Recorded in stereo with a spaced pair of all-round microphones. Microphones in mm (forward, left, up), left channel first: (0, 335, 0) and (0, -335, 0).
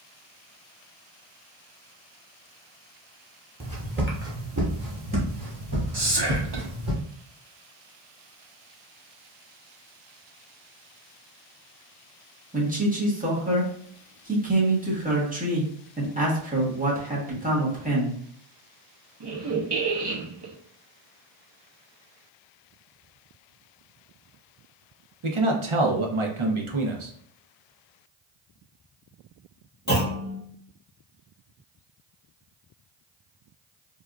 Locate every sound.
3.6 s footsteps: 10° right (ahead or behind), 1.3 m; by 6.9 s 35° right (ahead or behind), 2.5 m
5.9 s whispering: 35° right (ahead or behind), 1.1 m
12.5 s a man speaking: 10° right (ahead or behind), 1.2 m
19.2 s a squeak: 40° right (ahead or behind), 0.7 m
25.2 s a man speaking: 50° right (ahead or behind), 0.7 m
29.9 s a clunk: 15° left (ahead or behind), 1.1 m